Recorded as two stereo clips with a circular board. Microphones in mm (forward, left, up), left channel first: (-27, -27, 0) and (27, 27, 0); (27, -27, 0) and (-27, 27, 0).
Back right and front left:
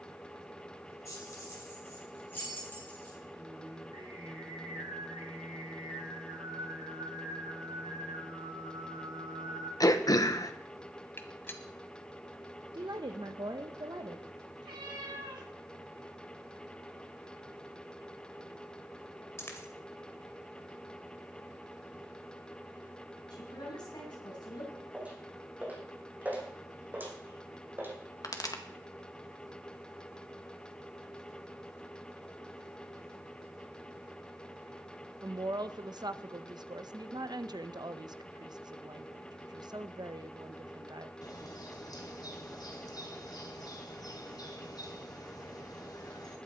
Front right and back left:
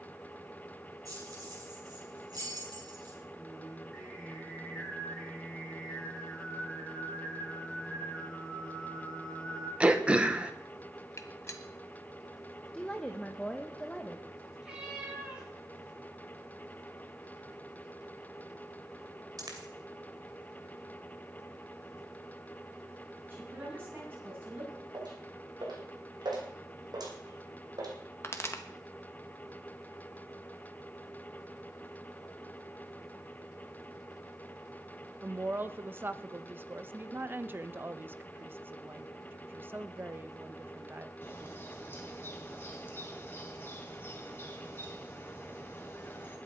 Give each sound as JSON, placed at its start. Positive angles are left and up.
{"t": 1.1, "sound": "keys jangling", "azimuth_deg": 175, "distance_m": 7.0}
{"t": 3.4, "sound": "singing", "azimuth_deg": 40, "distance_m": 5.0}
{"t": 9.8, "sound": "throat clearing", "azimuth_deg": -155, "distance_m": 1.0}
{"t": 11.2, "sound": "a gunshot", "azimuth_deg": -80, "distance_m": 1.4}
{"t": 12.7, "sound": "a woman speaking", "azimuth_deg": 30, "distance_m": 0.9}
{"t": 14.6, "sound": "a cat meowing", "azimuth_deg": 55, "distance_m": 7.5}
{"t": 19.4, "sound": "a dropped coin", "azimuth_deg": 170, "distance_m": 2.5}
{"t": 23.3, "sound": "a man speaking", "azimuth_deg": -165, "distance_m": 9.0}
{"t": 24.9, "sound": "footsteps", "azimuth_deg": 115, "distance_m": 5.0}
{"t": 28.2, "sound": "a pop", "azimuth_deg": -100, "distance_m": 1.5}
{"t": 35.2, "sound": "a woman speaking", "azimuth_deg": 70, "distance_m": 0.7}
{"t": 41.2, "sound": "a bird", "azimuth_deg": -105, "distance_m": 2.5}